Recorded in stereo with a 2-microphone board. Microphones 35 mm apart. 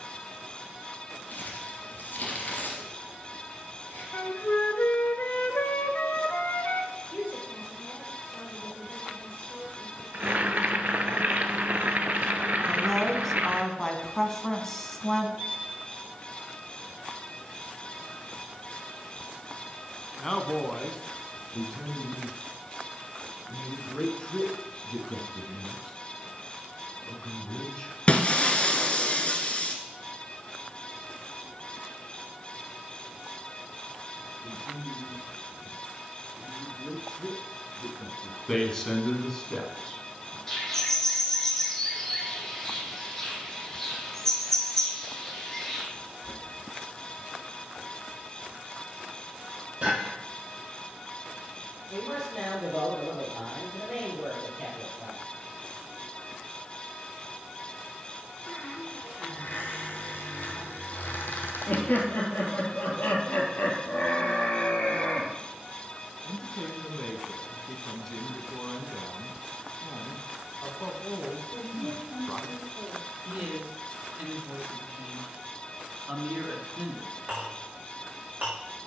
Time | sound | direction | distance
1.3 | crumpling | 60° left (ahead or behind) | 3 m
4.1 | a flute | 60° left (ahead or behind) | 0.8 m
7.1 | a woman speaking | 35° left (ahead or behind) | 3 m
10.1 | boiling | 55° right (ahead or behind) | 0.8 m
12.7 | a woman speaking | 15° left (ahead or behind) | 1.1 m
15.4 | a chime | 40° right (ahead or behind) | 4.5 m
20.2 | a man speaking | 15° left (ahead or behind) | 1.0 m
21.5 | a man speaking | 25° left (ahead or behind) | 2 m
28.1 | breaking glass | 35° left (ahead or behind) | 1.2 m
34.4 | a man speaking | 15° left (ahead or behind) | 1.8 m
38.5 | a man speaking | 20° left (ahead or behind) | 1.6 m
40.5 | a bird | 10° left (ahead or behind) | 1.9 m
46.2 | knocking | 30° right (ahead or behind) | 4.5 m
51.9 | a man speaking | 10° right (ahead or behind) | 4 m
58.5 | a squeak | 70° left (ahead or behind) | 1.7 m
61.7 | laughter | 60° left (ahead or behind) | 3 m
66.2 | a man speaking | 15° left (ahead or behind) | 1.2 m
71.5 | a woman speaking | 5° left (ahead or behind) | 4 m
73.2 | a man speaking | 45° right (ahead or behind) | 2.5 m
77.3 | a clink | 40° right (ahead or behind) | 5.5 m